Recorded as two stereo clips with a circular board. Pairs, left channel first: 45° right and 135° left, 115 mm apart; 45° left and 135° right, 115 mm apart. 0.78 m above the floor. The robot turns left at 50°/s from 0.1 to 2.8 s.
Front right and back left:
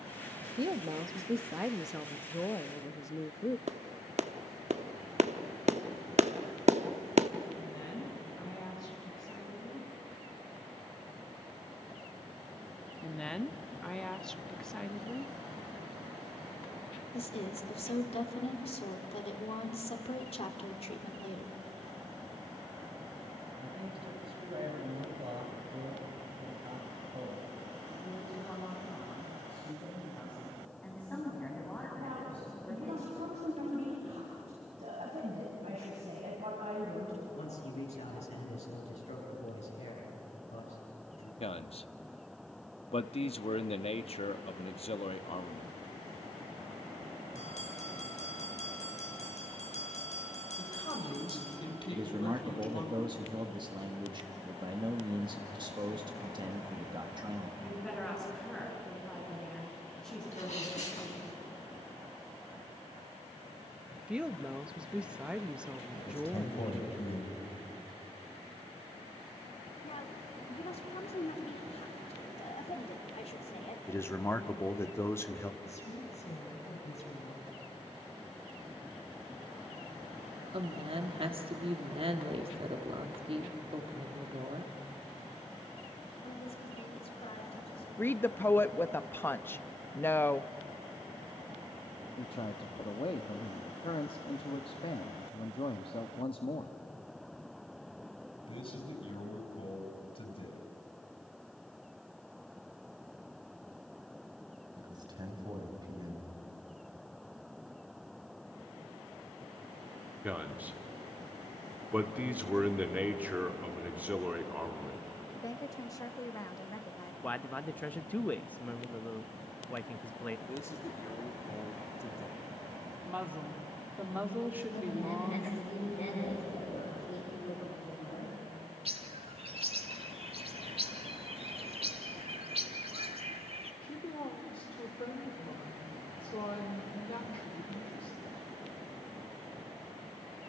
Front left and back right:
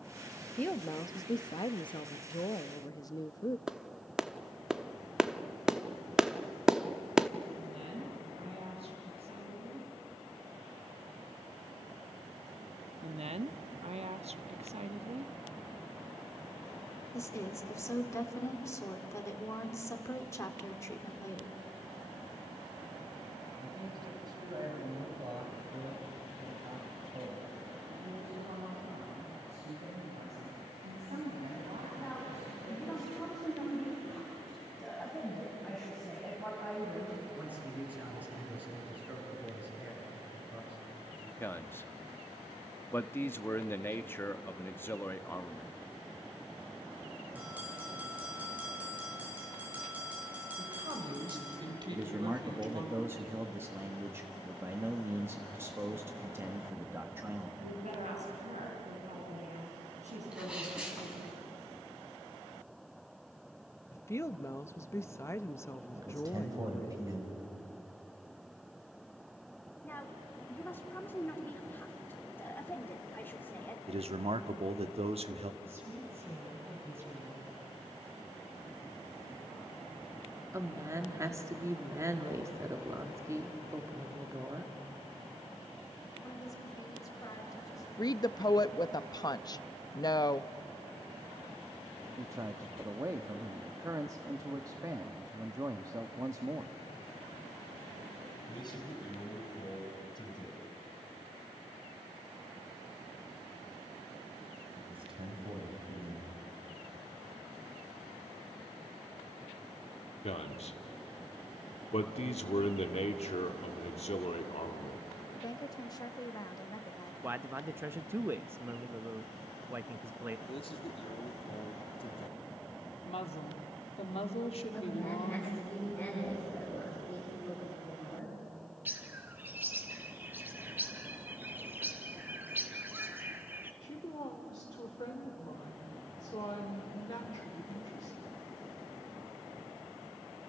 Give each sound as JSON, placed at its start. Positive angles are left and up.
{"t": 0.4, "sound": "a woman speaking", "azimuth_deg": 125, "distance_m": 0.8}
{"t": 3.7, "sound": "a clap", "azimuth_deg": 140, "distance_m": 0.9}
{"t": 7.6, "sound": "a woman speaking", "azimuth_deg": -100, "distance_m": 8.0}
{"t": 13.0, "sound": "a woman speaking", "azimuth_deg": -130, "distance_m": 0.8}
{"t": 17.1, "sound": "a woman speaking", "azimuth_deg": -20, "distance_m": 2.0}
{"t": 23.6, "sound": "a man speaking", "azimuth_deg": 175, "distance_m": 5.0}
{"t": 27.9, "sound": "a woman speaking", "azimuth_deg": -120, "distance_m": 5.5}
{"t": 32.0, "sound": "a woman speaking", "azimuth_deg": 135, "distance_m": 6.5}
{"t": 37.3, "sound": "a man speaking", "azimuth_deg": -60, "distance_m": 9.0}
{"t": 41.4, "sound": "a man speaking", "azimuth_deg": -25, "distance_m": 0.9}
{"t": 47.4, "sound": "a bell", "azimuth_deg": -60, "distance_m": 4.5}
{"t": 50.6, "sound": "a man speaking", "azimuth_deg": -85, "distance_m": 4.0}
{"t": 51.9, "sound": "a man speaking", "azimuth_deg": 165, "distance_m": 1.5}
{"t": 57.6, "sound": "a woman speaking", "azimuth_deg": -130, "distance_m": 8.5}
{"t": 60.3, "sound": "a sneeze", "azimuth_deg": -55, "distance_m": 7.5}
{"t": 63.9, "sound": "a woman speaking", "azimuth_deg": 65, "distance_m": 0.6}
{"t": 66.0, "sound": "a man speaking", "azimuth_deg": -75, "distance_m": 5.5}
{"t": 69.8, "sound": "a woman speaking", "azimuth_deg": -25, "distance_m": 2.5}
{"t": 73.9, "sound": "a man speaking", "azimuth_deg": -110, "distance_m": 1.3}
{"t": 75.6, "sound": "a woman speaking", "azimuth_deg": -65, "distance_m": 7.0}
{"t": 80.5, "sound": "a woman speaking", "azimuth_deg": 165, "distance_m": 1.7}
{"t": 86.2, "sound": "a woman speaking", "azimuth_deg": -15, "distance_m": 4.5}
{"t": 88.0, "sound": "a woman speaking", "azimuth_deg": 15, "distance_m": 0.5}
{"t": 92.2, "sound": "a man speaking", "azimuth_deg": -75, "distance_m": 1.0}
{"t": 98.5, "sound": "a man speaking", "azimuth_deg": -10, "distance_m": 5.5}
{"t": 104.8, "sound": "a man speaking", "azimuth_deg": -175, "distance_m": 4.5}
{"t": 110.2, "sound": "a man speaking", "azimuth_deg": 60, "distance_m": 1.8}
{"t": 115.3, "sound": "a woman speaking", "azimuth_deg": 5, "distance_m": 1.4}
{"t": 117.2, "sound": "a man speaking", "azimuth_deg": -100, "distance_m": 0.5}
{"t": 120.5, "sound": "a man speaking", "azimuth_deg": 20, "distance_m": 1.7}
{"t": 123.0, "sound": "a woman speaking", "azimuth_deg": 60, "distance_m": 2.5}
{"t": 124.7, "sound": "a woman speaking", "azimuth_deg": -30, "distance_m": 8.5}
{"t": 128.8, "sound": "a bird", "azimuth_deg": 155, "distance_m": 1.3}
{"t": 133.8, "sound": "a woman speaking", "azimuth_deg": -5, "distance_m": 2.0}